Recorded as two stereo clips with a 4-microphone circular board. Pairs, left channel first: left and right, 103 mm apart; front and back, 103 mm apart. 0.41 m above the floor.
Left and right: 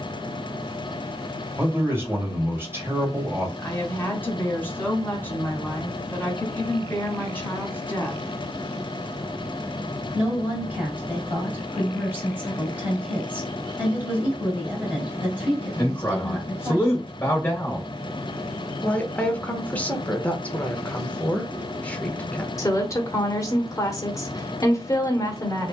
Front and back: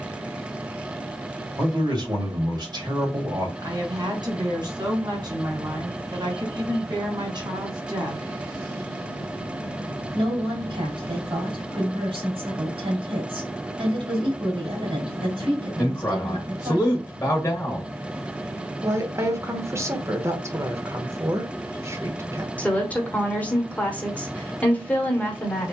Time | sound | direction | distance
1.6 | a man speaking | 150° right | 2 m
3.6 | a woman speaking | 155° left | 1.8 m
10.1 | a woman speaking | 165° right | 2.5 m
15.8 | a man speaking | 35° left | 1.5 m
18.8 | a woman speaking | 150° left | 0.8 m
22.6 | a woman speaking | 65° left | 1.2 m